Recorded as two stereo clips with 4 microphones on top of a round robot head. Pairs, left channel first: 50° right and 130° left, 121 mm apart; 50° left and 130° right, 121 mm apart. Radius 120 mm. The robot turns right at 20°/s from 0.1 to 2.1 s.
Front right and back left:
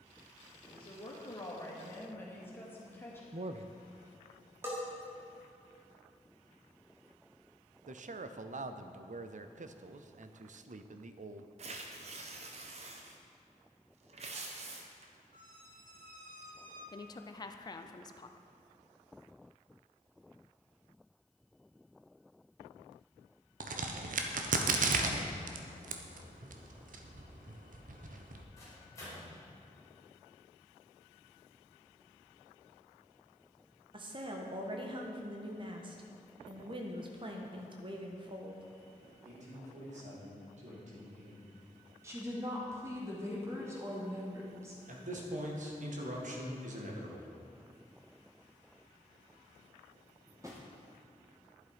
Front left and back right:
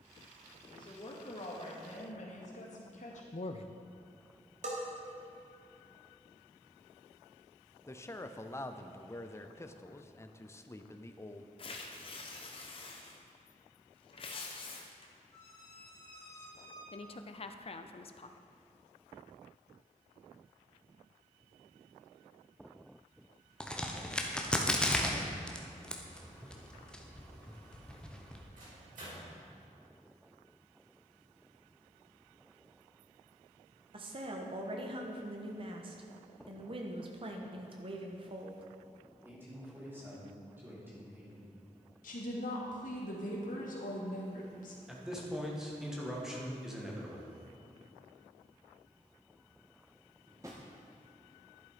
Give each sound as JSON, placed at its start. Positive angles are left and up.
{"t": 0.7, "sound": "a woman speaking", "azimuth_deg": -5, "distance_m": 2.5}
{"t": 3.3, "sound": "a man speaking", "azimuth_deg": 95, "distance_m": 0.6}
{"t": 4.6, "sound": "a bell", "azimuth_deg": -160, "distance_m": 1.5}
{"t": 7.9, "sound": "a man speaking", "azimuth_deg": 120, "distance_m": 0.7}
{"t": 11.6, "sound": "tearing paper", "azimuth_deg": 95, "distance_m": 0.6}
{"t": 15.3, "sound": "a squeak", "azimuth_deg": 115, "distance_m": 2.0}
{"t": 16.9, "sound": "a woman speaking", "azimuth_deg": 10, "distance_m": 0.7}
{"t": 23.6, "sound": "a crack", "azimuth_deg": 135, "distance_m": 0.9}
{"t": 28.6, "sound": "a microwave", "azimuth_deg": -115, "distance_m": 5.0}
{"t": 33.9, "sound": "a woman speaking", "azimuth_deg": 180, "distance_m": 1.3}
{"t": 39.2, "sound": "a man speaking", "azimuth_deg": 155, "distance_m": 3.5}
{"t": 42.0, "sound": "a woman speaking", "azimuth_deg": 60, "distance_m": 2.5}
{"t": 44.9, "sound": "a man speaking", "azimuth_deg": 145, "distance_m": 2.0}
{"t": 50.3, "sound": "a drawer", "azimuth_deg": 180, "distance_m": 0.7}